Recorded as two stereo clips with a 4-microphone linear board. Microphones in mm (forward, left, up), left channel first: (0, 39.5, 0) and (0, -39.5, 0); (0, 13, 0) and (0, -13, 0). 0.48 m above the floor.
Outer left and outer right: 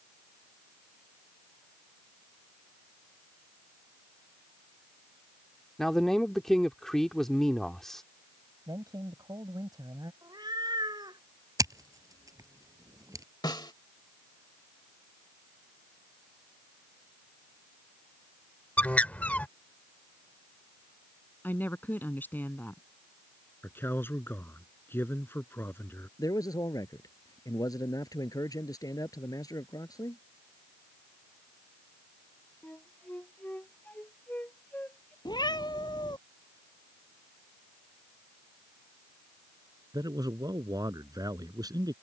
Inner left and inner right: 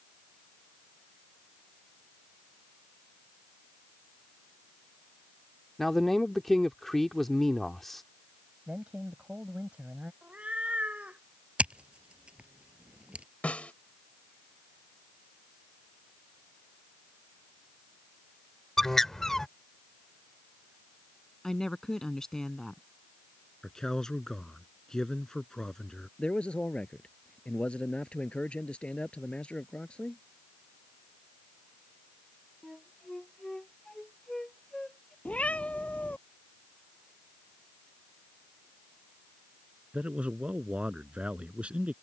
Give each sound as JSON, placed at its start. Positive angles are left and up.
{"t": 5.8, "sound": "a man speaking", "side_deg": 5}
{"t": 8.7, "sound": "a man speaking", "side_deg": -55}
{"t": 10.2, "sound": "a cat meowing", "side_deg": -60}
{"t": 11.6, "sound": "scissors", "side_deg": -50}
{"t": 13.4, "sound": "a snare drum", "side_deg": 65}
{"t": 18.8, "sound": "a bird", "side_deg": 20}
{"t": 21.4, "sound": "a woman speaking", "side_deg": 25}
{"t": 23.6, "sound": "a man speaking", "side_deg": 25}
{"t": 26.2, "sound": "a man speaking", "side_deg": 50}
{"t": 32.6, "sound": "a flute", "side_deg": 20}
{"t": 35.2, "sound": "a cat meowing", "side_deg": 65}
{"t": 39.9, "sound": "a man speaking", "side_deg": -50}